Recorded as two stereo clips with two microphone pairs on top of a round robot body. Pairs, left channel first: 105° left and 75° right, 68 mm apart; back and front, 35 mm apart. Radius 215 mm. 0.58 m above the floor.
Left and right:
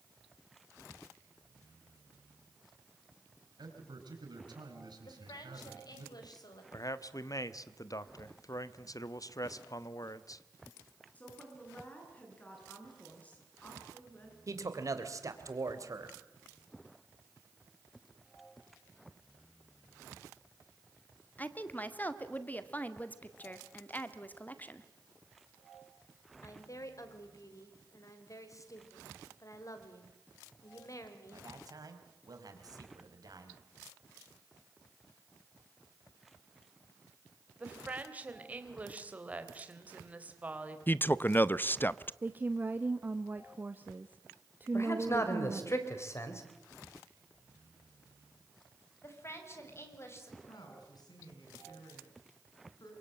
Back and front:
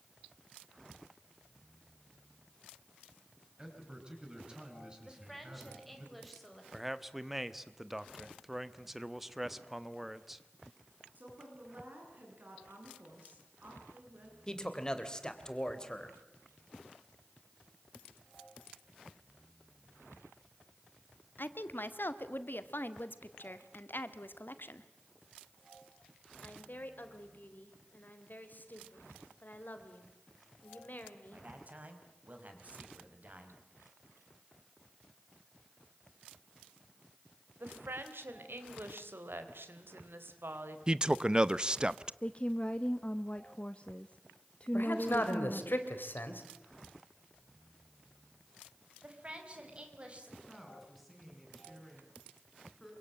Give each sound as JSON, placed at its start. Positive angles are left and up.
{"t": 3.6, "sound": "a man speaking", "azimuth_deg": -65, "distance_m": 7.0}
{"t": 5.0, "sound": "a woman speaking", "azimuth_deg": 90, "distance_m": 5.0}
{"t": 6.7, "sound": "a man speaking", "azimuth_deg": 80, "distance_m": 1.4}
{"t": 11.2, "sound": "a woman speaking", "azimuth_deg": 40, "distance_m": 9.0}
{"t": 14.5, "sound": "a man speaking", "azimuth_deg": -110, "distance_m": 3.0}
{"t": 21.4, "sound": "a woman speaking", "azimuth_deg": 170, "distance_m": 2.0}
{"t": 26.4, "sound": "a woman speaking", "azimuth_deg": 145, "distance_m": 3.5}
{"t": 31.3, "sound": "a man speaking", "azimuth_deg": -45, "distance_m": 4.5}
{"t": 37.6, "sound": "a woman speaking", "azimuth_deg": -5, "distance_m": 3.5}
{"t": 40.9, "sound": "a man speaking", "azimuth_deg": 55, "distance_m": 0.9}
{"t": 42.2, "sound": "a woman speaking", "azimuth_deg": -130, "distance_m": 1.3}
{"t": 44.7, "sound": "a man speaking", "azimuth_deg": 155, "distance_m": 4.0}
{"t": 49.0, "sound": "a woman speaking", "azimuth_deg": 55, "distance_m": 6.0}
{"t": 50.4, "sound": "a woman speaking", "azimuth_deg": 90, "distance_m": 7.0}